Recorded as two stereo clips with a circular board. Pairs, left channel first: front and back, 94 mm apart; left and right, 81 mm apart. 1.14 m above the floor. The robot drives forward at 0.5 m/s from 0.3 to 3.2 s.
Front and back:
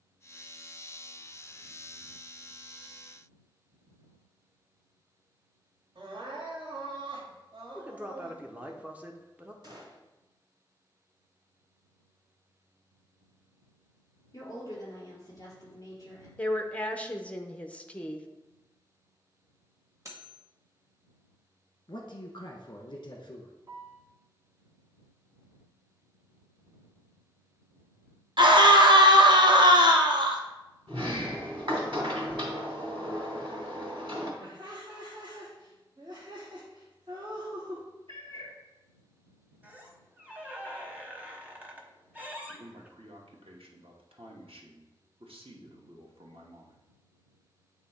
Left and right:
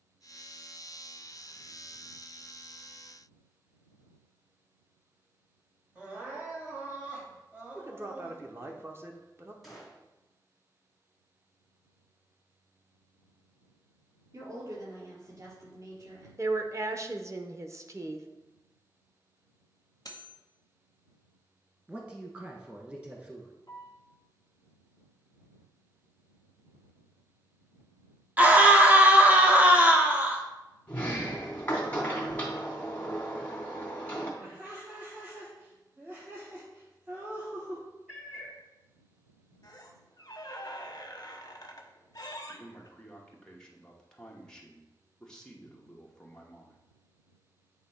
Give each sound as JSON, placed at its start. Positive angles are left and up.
{"t": 6.0, "sound": "crying", "azimuth_deg": -160, "distance_m": 1.9}
{"t": 7.8, "sound": "a man speaking", "azimuth_deg": -115, "distance_m": 0.7}
{"t": 9.6, "sound": "a gunshot", "azimuth_deg": 175, "distance_m": 1.5}
{"t": 14.3, "sound": "a woman speaking", "azimuth_deg": -50, "distance_m": 3.5}
{"t": 16.4, "sound": "a woman speaking", "azimuth_deg": -70, "distance_m": 0.6}
{"t": 20.1, "sound": "cutlery clinking", "azimuth_deg": 130, "distance_m": 1.0}
{"t": 21.9, "sound": "a man speaking", "azimuth_deg": -35, "distance_m": 1.1}
{"t": 23.7, "sound": "a piano", "azimuth_deg": 135, "distance_m": 1.3}
{"t": 28.4, "sound": "a scream", "azimuth_deg": -160, "distance_m": 0.9}
{"t": 30.9, "sound": "a sliding door", "azimuth_deg": 160, "distance_m": 2.0}
{"t": 34.4, "sound": "laughter", "azimuth_deg": -150, "distance_m": 1.0}
{"t": 38.1, "sound": "a cat meowing", "azimuth_deg": -170, "distance_m": 1.8}
{"t": 39.6, "sound": "a squeak", "azimuth_deg": 110, "distance_m": 0.9}
{"t": 42.5, "sound": "a man speaking", "azimuth_deg": 170, "distance_m": 1.1}